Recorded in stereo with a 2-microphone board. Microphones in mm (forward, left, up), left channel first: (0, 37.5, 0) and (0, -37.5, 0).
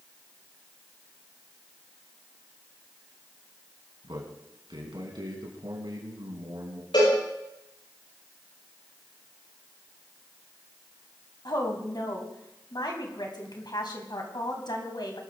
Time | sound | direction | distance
4.0 | a man speaking | 75° right (ahead or behind) | 3.5 m
6.9 | a cowbell | 90° left | 8 m
11.4 | a woman speaking | 65° left (ahead or behind) | 2.5 m